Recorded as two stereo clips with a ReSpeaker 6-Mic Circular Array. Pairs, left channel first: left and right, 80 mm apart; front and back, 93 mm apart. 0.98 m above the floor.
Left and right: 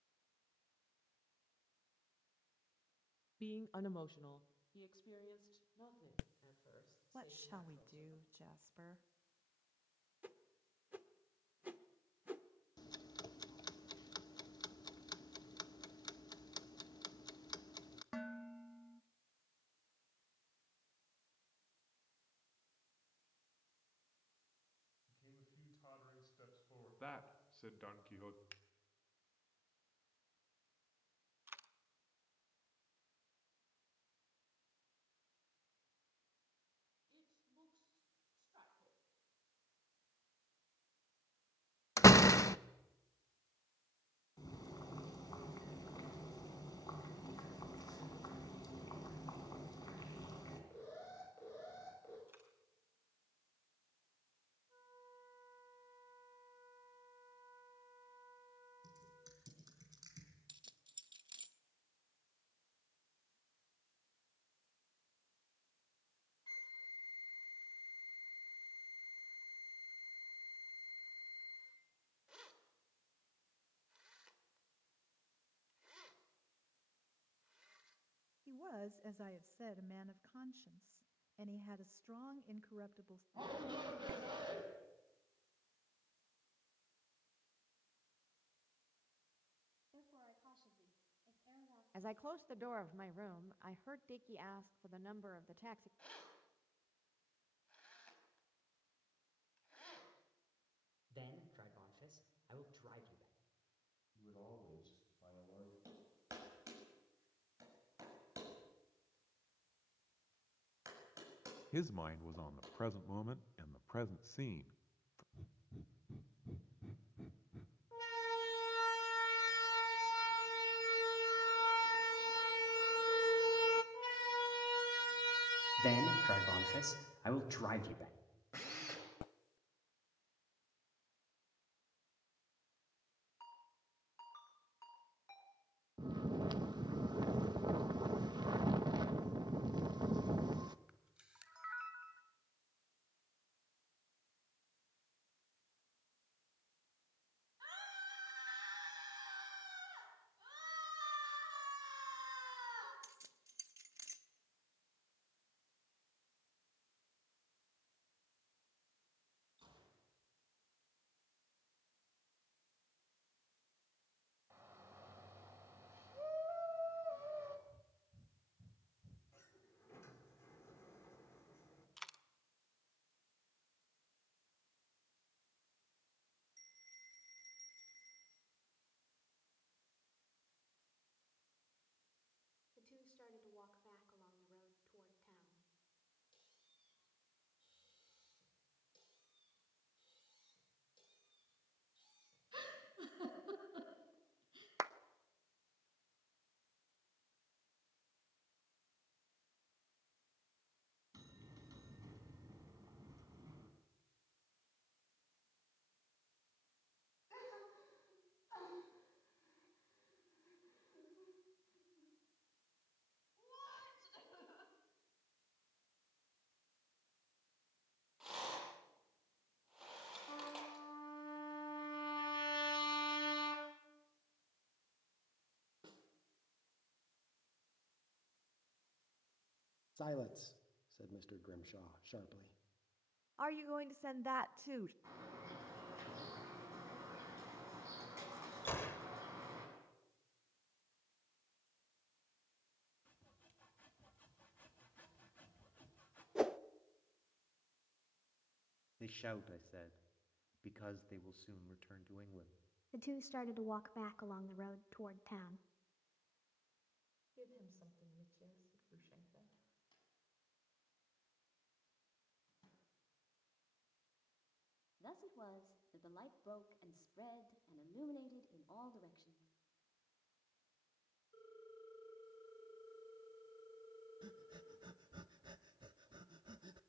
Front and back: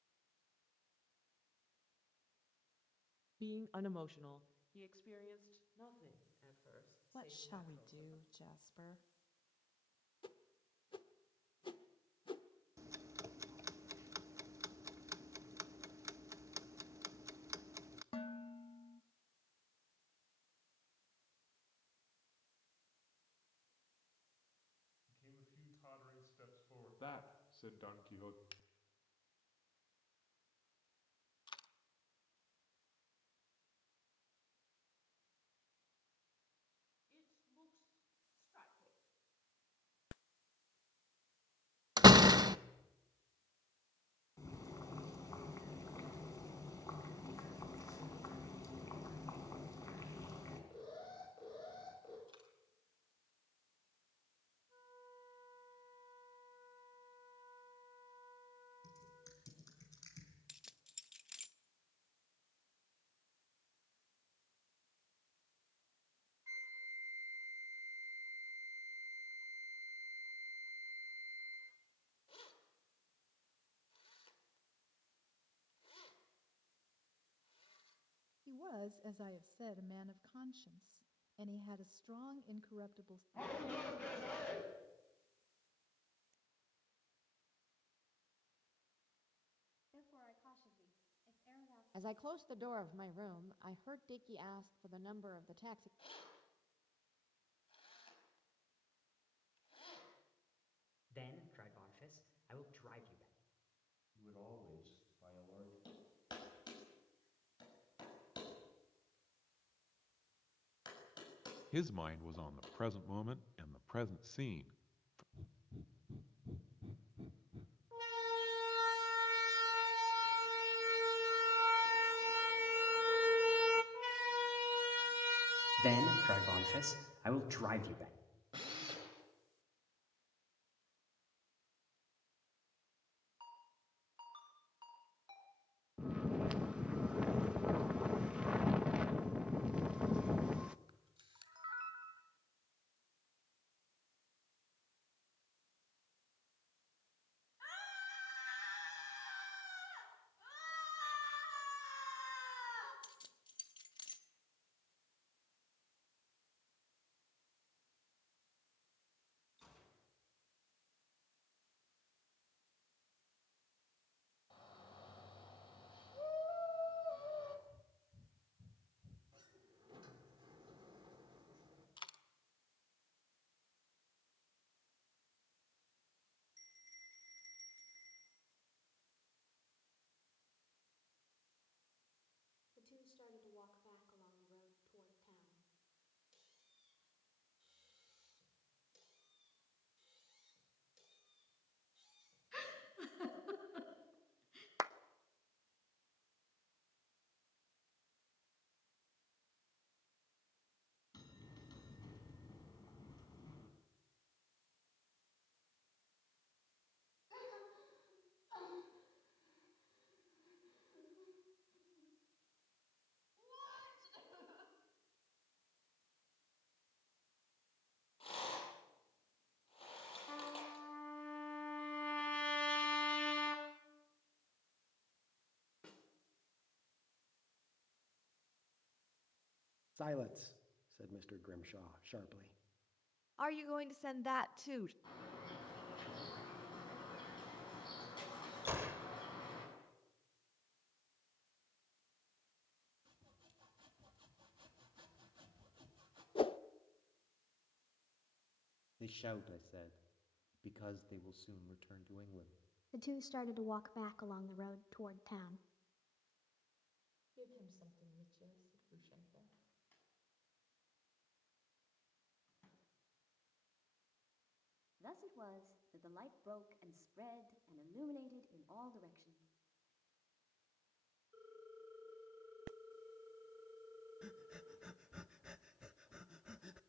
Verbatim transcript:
Being unemotional, he experienced nothing at first What save shall we natural do, sympathy. Jasper? He came a few tottering steps forward. "That," said Don Quixote, It looks stifled. He was, as I have said, a man of conscience, and he had a strong, incorruptible Therefore I caution thee, if e'er thou As I closed the door of my room, I heard Dicky ask for the number of the taxi. Then, cried Boniface, I will drive you back. You would always, my lord. His mind was on the present moment and the present scene. Then, cried Boniface, I will drive you back. The two started to walk back along the road toward town. Silence, said Mister Grimshaw sharply. Are you going to send that too? They shout, I said, because they will soon return to England. The two started to walk back along the road toward town. Give him something, Mitya, said Grushenka. Thus it was that the light broke and spread and illuminated in all directions.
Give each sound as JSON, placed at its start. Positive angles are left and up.
{"t": 3.4, "sound": "a woman speaking", "azimuth_deg": 170, "distance_m": 0.5}
{"t": 7.1, "sound": "a woman speaking", "azimuth_deg": -30, "distance_m": 0.8}
{"t": 10.2, "sound": "a whoosh", "azimuth_deg": -20, "distance_m": 1.0}
{"t": 12.8, "sound": "ticking", "azimuth_deg": 120, "distance_m": 0.5}
{"t": 18.1, "sound": "dishes clattering", "azimuth_deg": 0, "distance_m": 0.8}
{"t": 25.1, "sound": "a man speaking", "azimuth_deg": 60, "distance_m": 6.0}
{"t": 27.0, "sound": "a man speaking", "azimuth_deg": 10, "distance_m": 1.8}
{"t": 28.5, "sound": "a finger snap", "azimuth_deg": 20, "distance_m": 0.9}
{"t": 31.5, "sound": "a dropped coin", "azimuth_deg": -30, "distance_m": 0.7}
{"t": 37.1, "sound": "a woman speaking", "azimuth_deg": -70, "distance_m": 6.0}
{"t": 42.0, "sound": "a door slam", "azimuth_deg": 135, "distance_m": 0.5}
{"t": 44.4, "sound": "boiling", "azimuth_deg": 55, "distance_m": 3.5}
{"t": 50.7, "sound": "an alarm", "azimuth_deg": 35, "distance_m": 9.0}
{"t": 52.3, "sound": "a dropped coin", "azimuth_deg": -150, "distance_m": 3.5}
{"t": 54.7, "sound": "a flute", "azimuth_deg": -135, "distance_m": 4.0}
{"t": 58.8, "sound": "typing on a keyboard", "azimuth_deg": -50, "distance_m": 4.5}
{"t": 60.5, "sound": "keys jangling", "azimuth_deg": -95, "distance_m": 0.6}
{"t": 66.5, "sound": "a flute", "azimuth_deg": 120, "distance_m": 0.8}
{"t": 72.3, "sound": "keys jangling", "azimuth_deg": -10, "distance_m": 2.0}
{"t": 78.5, "sound": "a woman speaking", "azimuth_deg": -145, "distance_m": 0.6}
{"t": 83.3, "sound": "a shout", "azimuth_deg": -70, "distance_m": 8.5}
{"t": 89.9, "sound": "a woman speaking", "azimuth_deg": -70, "distance_m": 2.5}
{"t": 91.9, "sound": "a woman speaking", "azimuth_deg": -150, "distance_m": 0.6}
{"t": 96.0, "sound": "keys jangling", "azimuth_deg": 15, "distance_m": 4.5}
{"t": 101.1, "sound": "a man speaking", "azimuth_deg": -75, "distance_m": 3.0}
{"t": 104.2, "sound": "a man speaking", "azimuth_deg": 75, "distance_m": 4.5}
{"t": 105.8, "sound": "hammering", "azimuth_deg": -40, "distance_m": 6.5}
{"t": 111.7, "sound": "a man speaking", "azimuth_deg": 80, "distance_m": 0.6}
{"t": 115.3, "sound": "breathing", "azimuth_deg": 175, "distance_m": 1.1}
{"t": 117.9, "sound": "a siren", "azimuth_deg": 135, "distance_m": 5.5}
{"t": 123.9, "sound": "a siren", "azimuth_deg": 95, "distance_m": 7.0}
{"t": 125.8, "sound": "a man speaking", "azimuth_deg": 125, "distance_m": 2.5}
{"t": 128.5, "sound": "a drill", "azimuth_deg": 145, "distance_m": 7.5}
{"t": 133.4, "sound": "a ringtone", "azimuth_deg": 140, "distance_m": 6.5}
{"t": 136.0, "sound": "snoring", "azimuth_deg": -105, "distance_m": 0.8}
{"t": 140.9, "sound": "a camera shutter", "azimuth_deg": -165, "distance_m": 1.5}
{"t": 147.6, "sound": "a scream", "azimuth_deg": -55, "distance_m": 6.0}
{"t": 153.0, "sound": "keys jangling", "azimuth_deg": -35, "distance_m": 1.0}
{"t": 159.6, "sound": "a gunshot", "azimuth_deg": -85, "distance_m": 6.0}
{"t": 164.5, "sound": "a shout", "azimuth_deg": -30, "distance_m": 5.0}
{"t": 167.7, "sound": "breathing", "azimuth_deg": -145, "distance_m": 1.5}
{"t": 169.3, "sound": "a sliding door", "azimuth_deg": 145, "distance_m": 2.5}
{"t": 172.0, "sound": "a dropped coin", "azimuth_deg": 5, "distance_m": 0.7}
{"t": 176.6, "sound": "a bell", "azimuth_deg": 130, "distance_m": 6.0}
{"t": 182.8, "sound": "a woman speaking", "azimuth_deg": 15, "distance_m": 3.0}
{"t": 186.3, "sound": "a squeak", "azimuth_deg": 95, "distance_m": 8.5}
{"t": 192.5, "sound": "a giggle", "azimuth_deg": -85, "distance_m": 5.0}
{"t": 194.8, "sound": "a clap", "azimuth_deg": -130, "distance_m": 0.6}
{"t": 201.1, "sound": "a bell", "azimuth_deg": -45, "distance_m": 3.5}
{"t": 207.3, "sound": "a gasp", "azimuth_deg": 40, "distance_m": 7.5}
{"t": 213.4, "sound": "laughter", "azimuth_deg": 130, "distance_m": 6.5}
{"t": 218.2, "sound": "a rattle", "azimuth_deg": -5, "distance_m": 9.0}
{"t": 220.3, "sound": "a trumpet", "azimuth_deg": 75, "distance_m": 4.0}
{"t": 225.8, "sound": "a snare drum", "azimuth_deg": -80, "distance_m": 2.0}
{"t": 230.0, "sound": "a man speaking", "azimuth_deg": 105, "distance_m": 1.2}
{"t": 233.4, "sound": "a woman speaking", "azimuth_deg": -95, "distance_m": 0.5}
{"t": 235.0, "sound": "a bird", "azimuth_deg": -35, "distance_m": 8.5}
{"t": 238.7, "sound": "a gunshot", "azimuth_deg": 130, "distance_m": 0.8}
{"t": 243.1, "sound": "sawing", "azimuth_deg": 155, "distance_m": 2.5}
{"t": 246.3, "sound": "a whoosh", "azimuth_deg": -10, "distance_m": 0.5}
{"t": 249.0, "sound": "a man speaking", "azimuth_deg": 15, "distance_m": 1.3}
{"t": 252.9, "sound": "a woman speaking", "azimuth_deg": 35, "distance_m": 0.8}
{"t": 257.4, "sound": "a woman speaking", "azimuth_deg": -150, "distance_m": 3.5}
{"t": 259.5, "sound": "a microwave", "azimuth_deg": 70, "distance_m": 6.0}
{"t": 265.0, "sound": "a woman speaking", "azimuth_deg": 120, "distance_m": 1.7}
{"t": 271.3, "sound": "a ringtone", "azimuth_deg": 110, "distance_m": 4.5}
{"t": 274.2, "sound": "breathing", "azimuth_deg": -100, "distance_m": 0.8}